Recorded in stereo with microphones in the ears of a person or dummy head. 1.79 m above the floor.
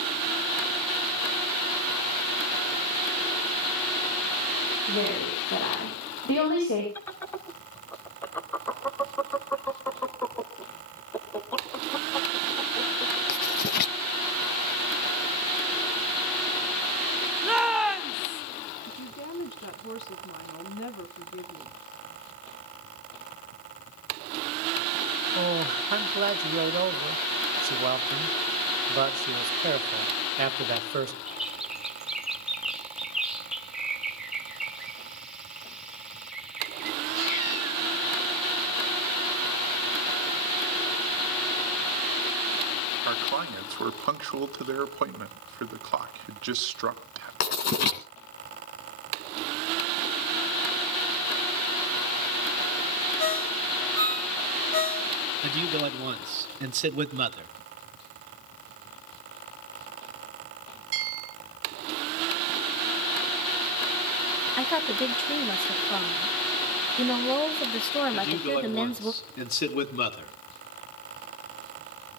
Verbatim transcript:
Very bad. The only safe. Lance! If you damage that horse of mine, I'll never forgive you. Oh, I'm glad you rode over, she welcomed, but she was careful after that first. Our clients were punctual to their appointment, for the clock had just struck ten. And you go at once and sit with Mother. I thought the big tree must have fallen. In the rolls of the storm, I could hear the men's voice. And sit with Mother.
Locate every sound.
4.9 s a woman speaking: 70° left (ahead or behind), 8.5 m
7.0 s laughter: 15° left (ahead or behind), 2 m
13.3 s writing: 60° left (ahead or behind), 1.0 m
17.4 s a shout: 5° right (ahead or behind), 1.2 m
18.9 s a woman speaking: 70° left (ahead or behind), 2 m
25.4 s a man speaking: 45° right (ahead or behind), 1.4 m
31.3 s a bird: centre (ahead or behind), 1.5 m
37.1 s a cat meowing: 45° left (ahead or behind), 4 m
43.0 s a man speaking: 70° right (ahead or behind), 1.6 m
47.4 s writing: 55° left (ahead or behind), 3 m
53.2 s a ringtone: 65° left (ahead or behind), 5.5 m
55.4 s a man speaking: 40° right (ahead or behind), 1.4 m
60.9 s a bell: 75° right (ahead or behind), 2 m
64.6 s a woman speaking: 10° left (ahead or behind), 1.9 m
68.1 s a man speaking: 55° left (ahead or behind), 3 m